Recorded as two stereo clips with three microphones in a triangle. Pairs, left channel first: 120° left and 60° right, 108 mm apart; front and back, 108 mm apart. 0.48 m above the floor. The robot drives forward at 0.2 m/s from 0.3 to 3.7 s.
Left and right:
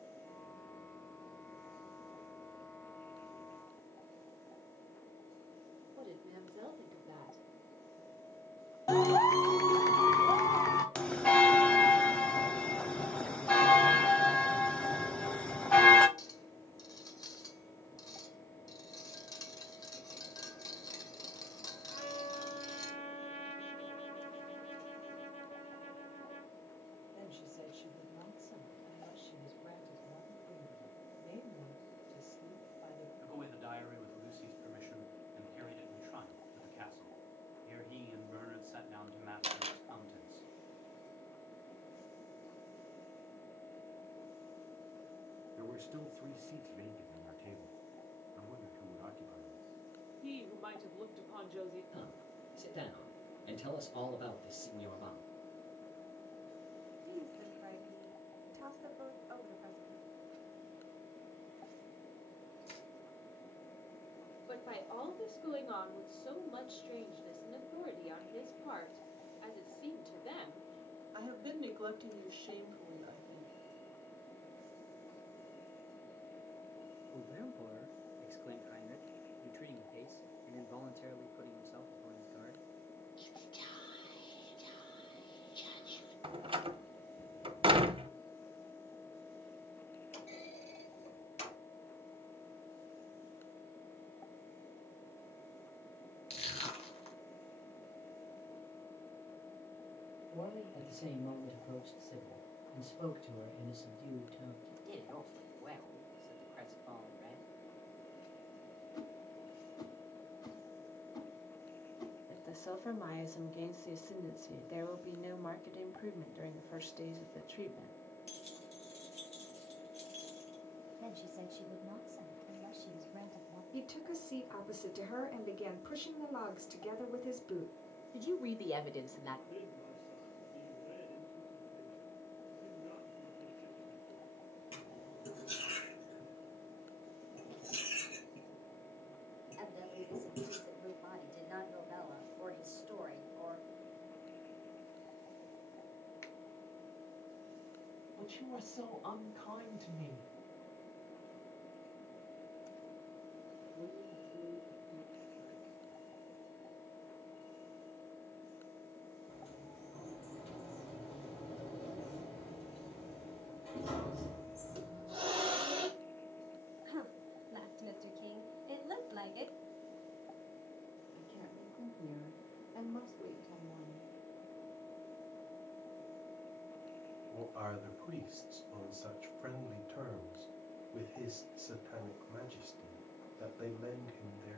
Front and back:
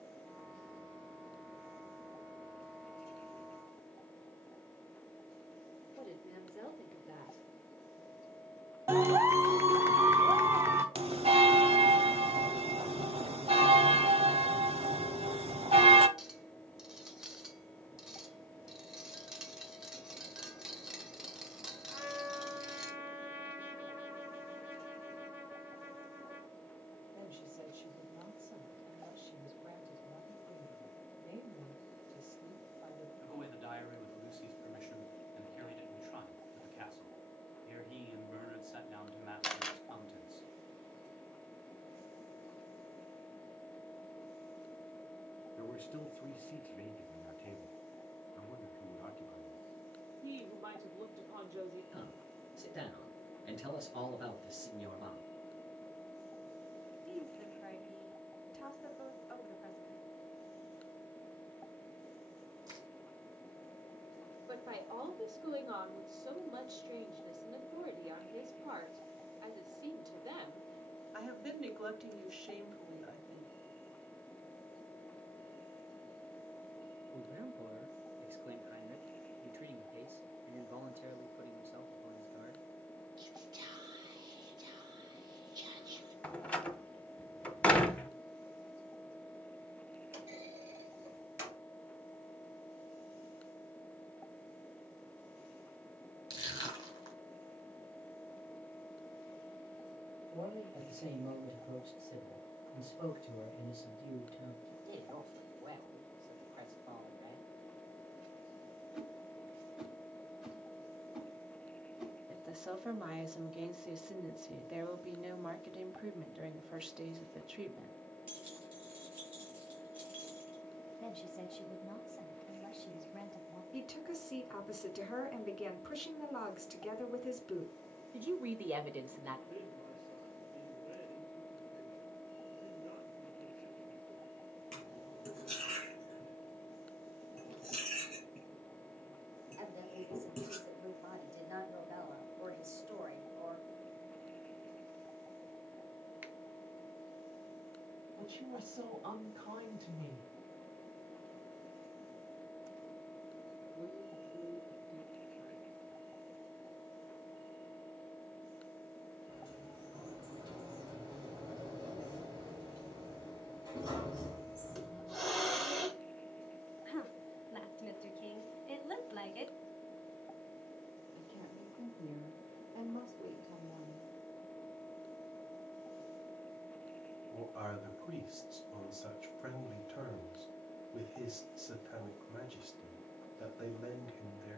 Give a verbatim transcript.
What did Mademoiselle think of that? Then she said she would not sell it unless she was granted one thing, namely, to sleep by the river. Took away the diary with Lucy's permission and carried it in the trunk to the castle. Here he and Bernard sat down to master its contents. There were still three seats vacant in our table. I wondered who would occupy them. He who might have looked upon Josie... Come, sit down, and tell us all about this Signor Bobby. These, then, cried he, toss them both over the precipice. But by all this going on with so much strangeness and authority on his part, as it seemed to them... I have been neglecting you shamefully, I think. O Grandfather, exclaimed Heinrich, retreating a pace, and involuntarily putting himself upon his guard. One at the same moment approached Sybil, and spoke to her in a subdued tone. You did it awfully well, said the crestfallen man. If the sulfur-miasm gains the ascendancy, there will be no marked improvement during the first days of the treatment. Then she said she would not sell it unless she was granted one. He took a seat opposite to her and began pushing the logs together with his boot. Did you read the evidence in that? Did, my son, being led into temptation. Do not be patient. Evidently, these entities that moved body did not know Bella or his story, or... But you are so unkind to me. William drew a deep breath. Huh, laughed Mister King. It looked like it. I can't leave them here. I must wait until morning. Or are the priests on such friendly terms with his satanic majesty that they lend him their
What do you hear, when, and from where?
6.0 s a woman speaking: 75° right, 1.5 m
8.9 s a clap: 140° left, 0.7 m
10.9 s a bell: 160° right, 0.5 m
16.2 s a clink: 100° left, 0.7 m
21.9 s a trumpet: 110° left, 1.1 m
27.1 s a woman speaking: 110° left, 3 m
33.2 s a man speaking: 110° right, 1.4 m
39.4 s a camera shutter: 85° right, 0.6 m
45.6 s a man speaking: 50° right, 0.8 m
50.2 s a woman speaking: 145° right, 0.8 m
51.9 s a man speaking: 95° left, 3.5 m
57.0 s a woman speaking: 75° right, 0.8 m
62.7 s crushing: 125° left, 3 m
64.5 s a woman speaking: 135° left, 1.1 m
71.1 s a woman speaking: 95° right, 1.2 m
77.1 s a man speaking: 150° left, 0.7 m
83.2 s whispering: 145° left, 1.4 m
86.2 s a door slam: 75° right, 0.6 m
90.1 s a clunk: 115° left, 2.5 m
96.3 s crushing: 130° left, 3 m
100.3 s a man speaking: 120° left, 2.5 m
104.6 s a man speaking: 150° right, 1.7 m
108.9 s a whoosh: 100° left, 0.9 m
112.3 s a woman speaking: 105° left, 0.8 m
118.3 s keys jangling: 105° left, 3 m
121.0 s a woman speaking: 80° right, 0.9 m
123.7 s a woman speaking: 90° left, 1.5 m
128.1 s a woman speaking: 125° left, 0.7 m
129.5 s a man speaking: 95° left, 4 m
134.7 s cutlery clinking: 90° left, 3 m
139.6 s a woman speaking: 125° right, 1.9 m
146.2 s a finger snap: 135° left, 0.6 m
148.2 s a woman speaking: 135° left, 2.5 m
153.7 s a woman speaking: 90° left, 3 m
159.3 s a sliding door: 125° left, 3 m
164.8 s a hiss: 90° right, 1.3 m
166.8 s a woman speaking: 70° right, 0.8 m
171.2 s a woman speaking: 135° left, 1.3 m
177.3 s a man speaking: 110° right, 1.1 m